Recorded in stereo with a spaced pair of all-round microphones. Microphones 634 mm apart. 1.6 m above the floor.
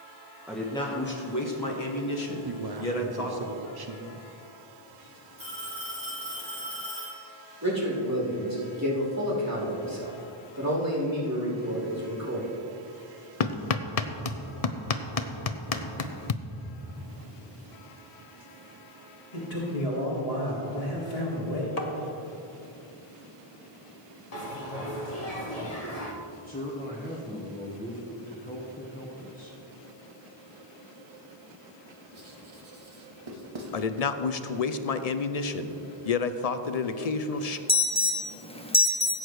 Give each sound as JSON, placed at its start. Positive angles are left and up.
{"t": 0.5, "sound": "a man speaking", "side_deg": 0, "distance_m": 1.1}
{"t": 2.4, "sound": "a man speaking", "side_deg": -40, "distance_m": 0.7}
{"t": 5.4, "sound": "a phone ringing", "side_deg": -50, "distance_m": 4.0}
{"t": 7.6, "sound": "a man speaking", "side_deg": -30, "distance_m": 4.0}
{"t": 13.4, "sound": "hammering", "side_deg": 65, "distance_m": 0.8}
{"t": 19.3, "sound": "a man speaking", "side_deg": 70, "distance_m": 1.8}
{"t": 21.8, "sound": "tapping", "side_deg": 80, "distance_m": 1.3}
{"t": 24.3, "sound": "a bell", "side_deg": 70, "distance_m": 1.3}
{"t": 26.5, "sound": "a man speaking", "side_deg": 15, "distance_m": 1.3}
{"t": 32.1, "sound": "writing", "side_deg": -50, "distance_m": 1.4}
{"t": 33.7, "sound": "a man speaking", "side_deg": 70, "distance_m": 0.7}
{"t": 37.7, "sound": "an alarm", "side_deg": 10, "distance_m": 0.7}